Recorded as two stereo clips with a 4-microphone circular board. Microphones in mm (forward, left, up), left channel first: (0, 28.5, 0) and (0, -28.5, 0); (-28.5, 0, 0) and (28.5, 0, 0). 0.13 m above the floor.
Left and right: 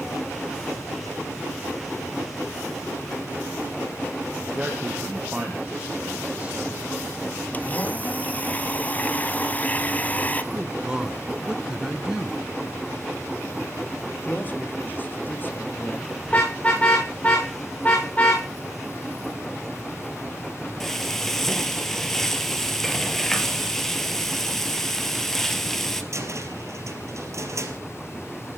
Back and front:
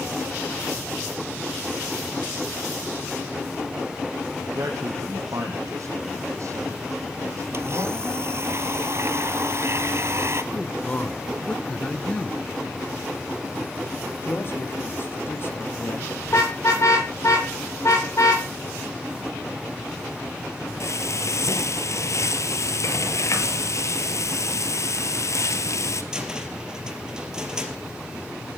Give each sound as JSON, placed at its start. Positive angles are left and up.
{"t": 4.5, "sound": "a man speaking", "azimuth_deg": -25, "distance_m": 6.5}
{"t": 7.5, "sound": "a blender", "azimuth_deg": 30, "distance_m": 1.0}
{"t": 10.5, "sound": "a man speaking", "azimuth_deg": -150, "distance_m": 1.1}
{"t": 14.2, "sound": "a man speaking", "azimuth_deg": 140, "distance_m": 3.0}
{"t": 16.2, "sound": "a car horn", "azimuth_deg": 150, "distance_m": 9.5}
{"t": 20.8, "sound": "frying", "azimuth_deg": 175, "distance_m": 1.9}
{"t": 26.1, "sound": "a cupboard door", "azimuth_deg": -75, "distance_m": 3.5}